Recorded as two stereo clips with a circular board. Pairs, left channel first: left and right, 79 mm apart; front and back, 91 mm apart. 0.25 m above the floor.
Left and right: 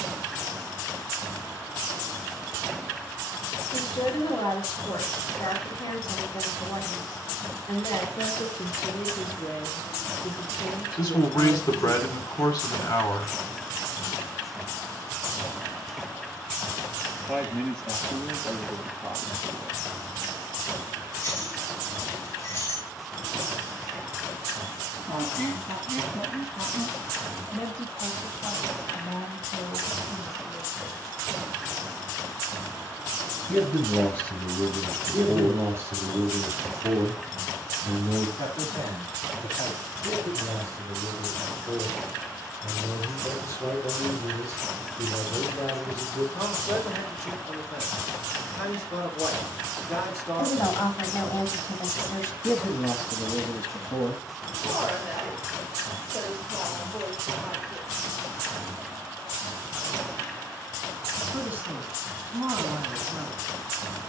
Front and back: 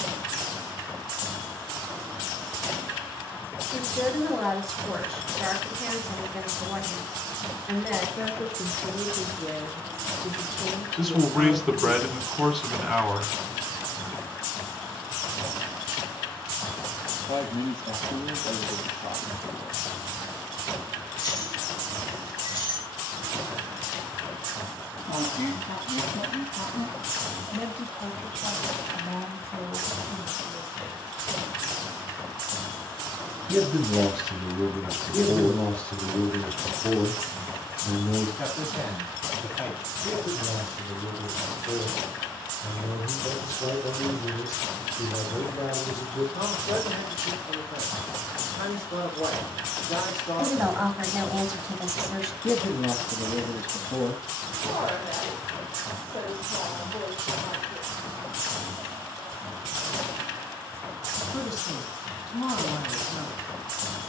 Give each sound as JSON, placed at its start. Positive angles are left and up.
{"t": 3.7, "sound": "a woman speaking", "azimuth_deg": 85, "distance_m": 3.0}
{"t": 8.2, "sound": "a woman speaking", "azimuth_deg": 75, "distance_m": 2.0}
{"t": 11.0, "sound": "a man speaking", "azimuth_deg": 90, "distance_m": 1.6}
{"t": 17.3, "sound": "a man speaking", "azimuth_deg": 15, "distance_m": 3.0}
{"t": 21.2, "sound": "keys jangling", "azimuth_deg": 35, "distance_m": 6.0}
{"t": 25.1, "sound": "a squeak", "azimuth_deg": 20, "distance_m": 3.0}
{"t": 27.5, "sound": "a woman speaking", "azimuth_deg": 45, "distance_m": 1.7}
{"t": 33.5, "sound": "a man speaking", "azimuth_deg": 110, "distance_m": 1.4}
{"t": 35.1, "sound": "a man speaking", "azimuth_deg": -65, "distance_m": 1.8}
{"t": 38.4, "sound": "a man speaking", "azimuth_deg": 70, "distance_m": 4.0}
{"t": 40.0, "sound": "a man speaking", "azimuth_deg": 45, "distance_m": 5.5}
{"t": 46.3, "sound": "a man speaking", "azimuth_deg": 25, "distance_m": 4.5}
{"t": 50.4, "sound": "a woman speaking", "azimuth_deg": 105, "distance_m": 2.0}
{"t": 52.4, "sound": "a man speaking", "azimuth_deg": 45, "distance_m": 1.7}
{"t": 54.6, "sound": "a woman speaking", "azimuth_deg": 10, "distance_m": 6.0}
{"t": 61.3, "sound": "a woman speaking", "azimuth_deg": -30, "distance_m": 2.5}